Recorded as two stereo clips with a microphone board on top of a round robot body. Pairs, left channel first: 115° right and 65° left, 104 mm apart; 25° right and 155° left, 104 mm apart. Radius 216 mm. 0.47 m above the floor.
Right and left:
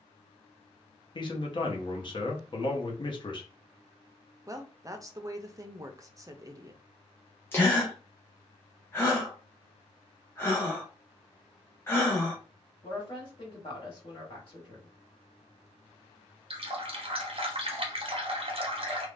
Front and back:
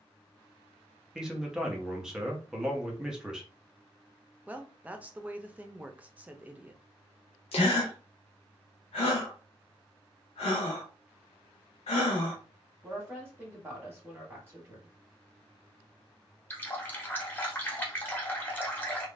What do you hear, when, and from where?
1.1 s a man speaking: 120° right, 1.2 m
4.5 s a woman speaking: 90° left, 0.8 m
7.5 s a gasp: 45° right, 0.5 m
12.8 s a woman speaking: 140° right, 2 m
16.5 s a running tap: 50° left, 1.0 m